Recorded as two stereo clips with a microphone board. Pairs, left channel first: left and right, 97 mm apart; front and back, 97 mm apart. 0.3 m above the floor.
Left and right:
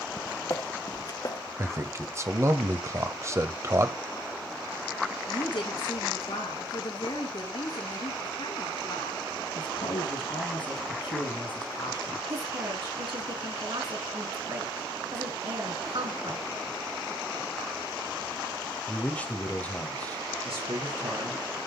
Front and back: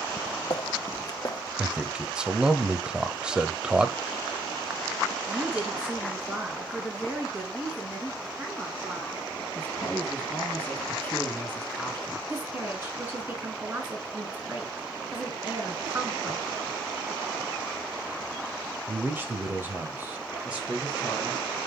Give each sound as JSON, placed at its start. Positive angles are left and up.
{"t": 0.2, "sound": "footsteps", "azimuth_deg": 30, "distance_m": 0.6}
{"t": 1.6, "sound": "a man speaking", "azimuth_deg": -105, "distance_m": 1.0}
{"t": 5.3, "sound": "a woman speaking", "azimuth_deg": 105, "distance_m": 3.5}
{"t": 9.6, "sound": "a man speaking", "azimuth_deg": 75, "distance_m": 3.5}
{"t": 12.3, "sound": "a woman speaking", "azimuth_deg": -110, "distance_m": 4.5}
{"t": 18.9, "sound": "a man speaking", "azimuth_deg": 145, "distance_m": 1.3}
{"t": 20.4, "sound": "a man speaking", "azimuth_deg": -100, "distance_m": 6.0}